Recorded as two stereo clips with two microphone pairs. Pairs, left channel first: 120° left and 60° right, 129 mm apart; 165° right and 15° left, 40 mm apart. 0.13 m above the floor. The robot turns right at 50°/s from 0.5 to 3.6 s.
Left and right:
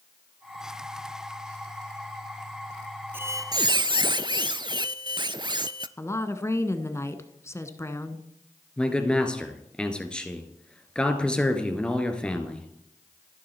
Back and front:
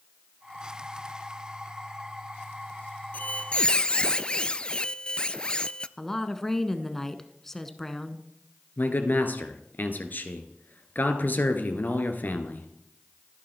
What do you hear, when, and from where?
3.1 s a squeak: 130° right, 0.5 m; by 5.9 s 105° right, 0.5 m
6.0 s a woman speaking: 130° left, 1.1 m
8.8 s a man speaking: 155° right, 2 m